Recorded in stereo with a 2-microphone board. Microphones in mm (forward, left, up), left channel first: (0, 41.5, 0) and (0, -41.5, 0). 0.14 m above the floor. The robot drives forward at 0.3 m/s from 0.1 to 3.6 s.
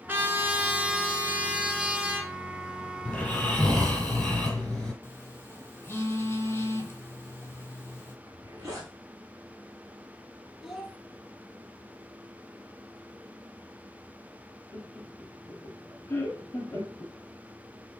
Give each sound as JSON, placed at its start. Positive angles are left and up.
{"t": 0.1, "sound": "a trumpet", "side_deg": -25, "distance_m": 0.5}
{"t": 3.0, "sound": "snoring", "side_deg": 10, "distance_m": 2.5}
{"t": 5.0, "sound": "a phone buzzing", "side_deg": 30, "distance_m": 0.8}
{"t": 8.2, "sound": "a zipper", "side_deg": -40, "distance_m": 1.8}
{"t": 10.6, "sound": "a child speaking", "side_deg": -5, "distance_m": 0.8}
{"t": 14.7, "sound": "laughter", "side_deg": 35, "distance_m": 1.2}